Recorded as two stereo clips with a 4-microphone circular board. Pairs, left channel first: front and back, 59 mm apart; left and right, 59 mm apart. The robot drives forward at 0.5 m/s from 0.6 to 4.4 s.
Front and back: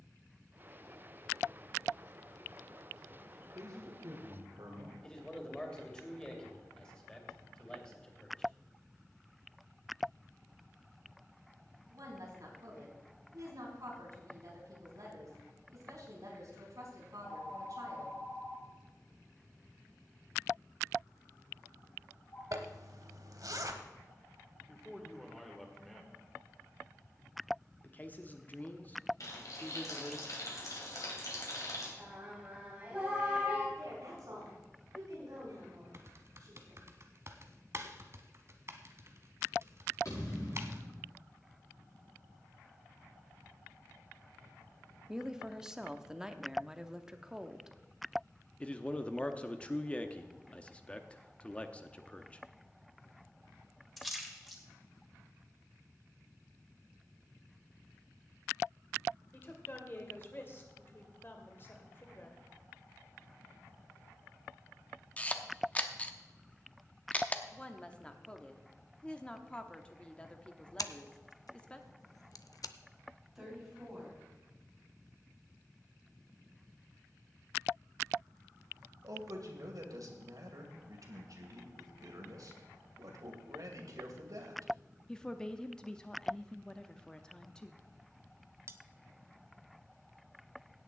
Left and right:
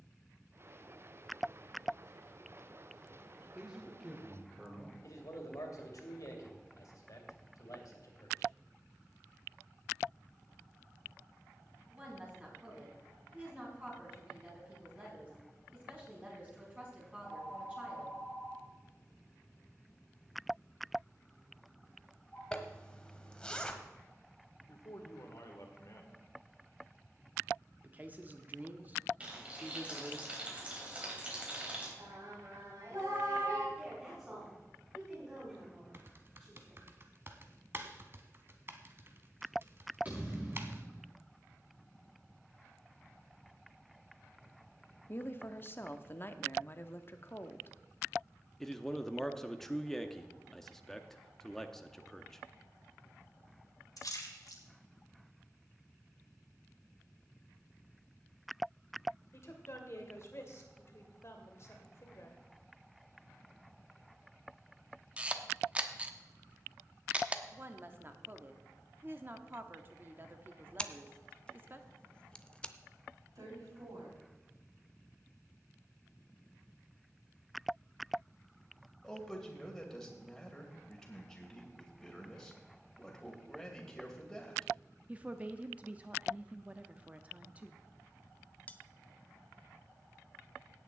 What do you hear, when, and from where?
3.5 s a man speaking: 165° right, 1.7 m; by 4.9 s 170° right, 2 m
5.0 s a man speaking: 75° left, 2.5 m
11.9 s a woman speaking: 155° right, 5 m
17.1 s a phone ringing: 35° left, 6 m
22.5 s a zipper: 165° left, 1.1 m
24.7 s a man speaking: 85° left, 2 m
27.8 s a man speaking: 45° right, 1.2 m
29.2 s frying: 25° right, 3.5 m
32.0 s singing: 110° right, 3.5 m
33.8 s a woman speaking: 160° right, 5.5 m
35.9 s typing on a keyboard: 140° right, 1.1 m
40.0 s a thud: 25° right, 6.5 m
45.1 s a woman speaking: 105° left, 0.8 m
48.6 s a man speaking: 20° left, 0.8 m
54.0 s a splash: 90° left, 2 m
59.3 s a woman speaking: 50° left, 2 m
65.2 s a camera shutter: 40° right, 0.8 m
67.5 s a woman speaking: 60° right, 1.0 m
70.8 s scissors: 15° left, 0.6 m
73.3 s a woman speaking: 95° right, 5 m
79.0 s a man speaking: 170° left, 2.5 m
85.1 s a woman speaking: 60° right, 0.6 m
88.7 s cutlery clinking: 145° left, 0.6 m